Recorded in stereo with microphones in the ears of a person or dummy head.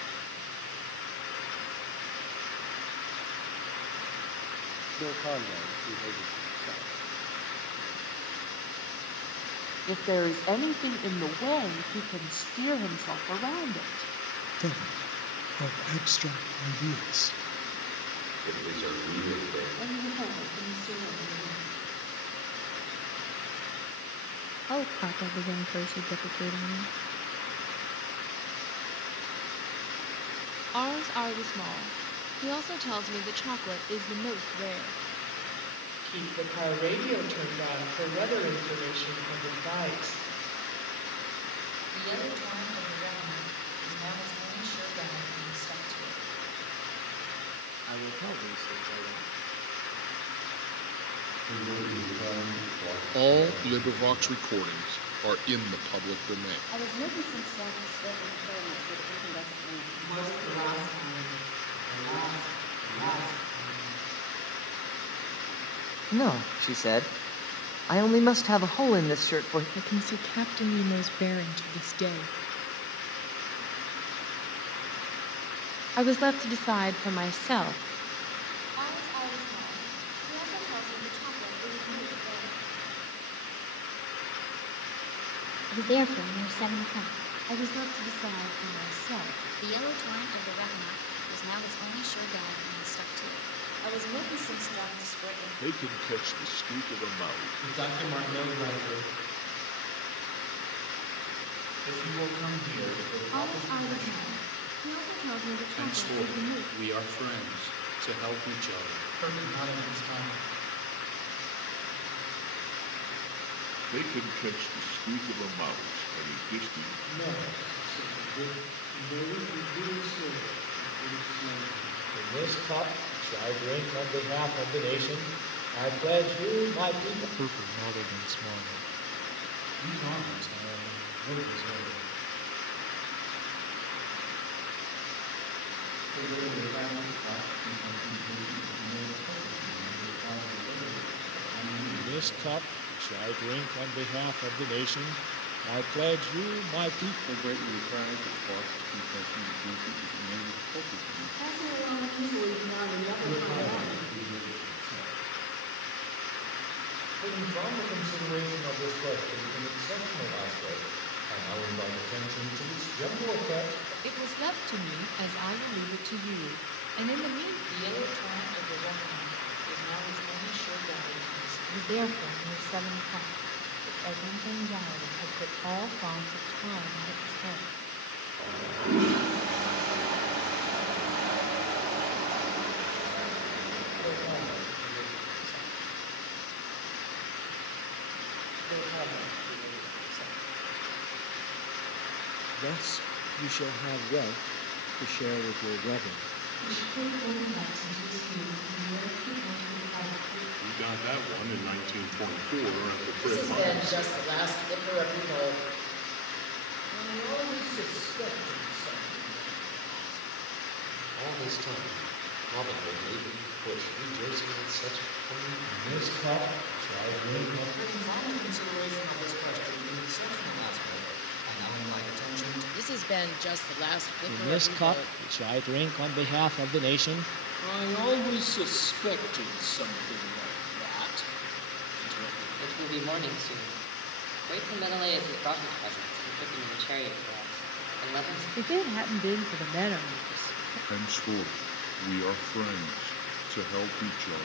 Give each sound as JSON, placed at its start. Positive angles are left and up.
{"t": 5.0, "sound": "a man speaking", "side_deg": 5, "distance_m": 0.8}
{"t": 9.9, "sound": "a woman speaking", "side_deg": 20, "distance_m": 0.8}
{"t": 14.6, "sound": "a man speaking", "side_deg": 50, "distance_m": 1.1}
{"t": 18.4, "sound": "a man speaking", "side_deg": -80, "distance_m": 3.5}
{"t": 19.8, "sound": "a woman speaking", "side_deg": 0, "distance_m": 4.5}
{"t": 24.7, "sound": "a woman speaking", "side_deg": 20, "distance_m": 0.5}
{"t": 30.7, "sound": "a woman speaking", "side_deg": 5, "distance_m": 0.6}
{"t": 36.0, "sound": "a woman speaking", "side_deg": -30, "distance_m": 6.0}
{"t": 41.9, "sound": "a woman speaking", "side_deg": -50, "distance_m": 7.5}
{"t": 47.9, "sound": "a man speaking", "side_deg": -65, "distance_m": 1.5}
{"t": 51.5, "sound": "a man speaking", "side_deg": -25, "distance_m": 6.0}
{"t": 53.1, "sound": "a man speaking", "side_deg": -50, "distance_m": 0.7}
{"t": 56.7, "sound": "a woman speaking", "side_deg": 25, "distance_m": 3.5}
{"t": 59.9, "sound": "a woman speaking", "side_deg": -70, "distance_m": 10.0}
{"t": 66.1, "sound": "a man speaking", "side_deg": 15, "distance_m": 0.5}
{"t": 69.8, "sound": "a woman speaking", "side_deg": 45, "distance_m": 0.6}
{"t": 76.0, "sound": "a woman speaking", "side_deg": -5, "distance_m": 0.6}
{"t": 78.8, "sound": "a woman speaking", "side_deg": -55, "distance_m": 4.5}
{"t": 85.7, "sound": "a woman speaking", "side_deg": 35, "distance_m": 1.9}
{"t": 87.5, "sound": "a woman speaking", "side_deg": -60, "distance_m": 1.6}
{"t": 89.6, "sound": "a woman speaking", "side_deg": 80, "distance_m": 1.4}
{"t": 93.8, "sound": "a woman speaking", "side_deg": -70, "distance_m": 3.0}
{"t": 95.6, "sound": "a man speaking", "side_deg": 25, "distance_m": 0.9}
{"t": 97.6, "sound": "a man speaking", "side_deg": 5, "distance_m": 6.0}
{"t": 101.8, "sound": "a man speaking", "side_deg": -75, "distance_m": 6.5}
{"t": 103.3, "sound": "a woman speaking", "side_deg": -60, "distance_m": 1.7}
{"t": 105.8, "sound": "a man speaking", "side_deg": -60, "distance_m": 3.5}
{"t": 109.2, "sound": "a man speaking", "side_deg": -80, "distance_m": 7.5}
{"t": 113.9, "sound": "a man speaking", "side_deg": -55, "distance_m": 1.4}
{"t": 117.1, "sound": "a man speaking", "side_deg": 45, "distance_m": 4.0}
{"t": 122.1, "sound": "a man speaking", "side_deg": -5, "distance_m": 4.5}
{"t": 127.4, "sound": "a man speaking", "side_deg": -40, "distance_m": 1.0}
{"t": 129.8, "sound": "a man speaking", "side_deg": -45, "distance_m": 6.5}
{"t": 136.2, "sound": "a man speaking", "side_deg": -85, "distance_m": 6.0}
{"t": 141.9, "sound": "a man speaking", "side_deg": -30, "distance_m": 0.8}
{"t": 147.3, "sound": "a man speaking", "side_deg": -45, "distance_m": 2.0}
{"t": 151.4, "sound": "a woman speaking", "side_deg": -90, "distance_m": 4.5}
{"t": 153.2, "sound": "a man speaking", "side_deg": -60, "distance_m": 8.0}
{"t": 157.2, "sound": "a man speaking", "side_deg": -15, "distance_m": 5.0}
{"t": 164.0, "sound": "a woman speaking", "side_deg": -75, "distance_m": 1.6}
{"t": 167.7, "sound": "a woman speaking", "side_deg": 45, "distance_m": 4.5}
{"t": 171.7, "sound": "a woman speaking", "side_deg": -35, "distance_m": 1.9}
{"t": 178.4, "sound": "a toilet flushing", "side_deg": -55, "distance_m": 3.5}
{"t": 184.0, "sound": "a man speaking", "side_deg": 60, "distance_m": 5.5}
{"t": 188.7, "sound": "a man speaking", "side_deg": -85, "distance_m": 4.0}
{"t": 192.6, "sound": "a man speaking", "side_deg": 45, "distance_m": 0.6}
{"t": 196.6, "sound": "a woman speaking", "side_deg": -50, "distance_m": 9.5}
{"t": 200.6, "sound": "a man speaking", "side_deg": -50, "distance_m": 3.0}
{"t": 203.2, "sound": "a woman speaking", "side_deg": -15, "distance_m": 5.5}
{"t": 206.9, "sound": "a man speaking", "side_deg": 30, "distance_m": 6.5}
{"t": 211.2, "sound": "a man speaking", "side_deg": -25, "distance_m": 5.0}
{"t": 215.7, "sound": "a man speaking", "side_deg": -55, "distance_m": 5.5}
{"t": 217.8, "sound": "a man speaking", "side_deg": 75, "distance_m": 3.5}
{"t": 222.7, "sound": "a woman speaking", "side_deg": 55, "distance_m": 0.5}
{"t": 224.3, "sound": "a man speaking", "side_deg": -45, "distance_m": 0.5}
{"t": 227.6, "sound": "a man speaking", "side_deg": 35, "distance_m": 3.0}
{"t": 232.6, "sound": "a man speaking", "side_deg": -25, "distance_m": 4.0}
{"t": 238.6, "sound": "a woman speaking", "side_deg": -5, "distance_m": 0.8}
{"t": 240.9, "sound": "a man speaking", "side_deg": 50, "distance_m": 0.7}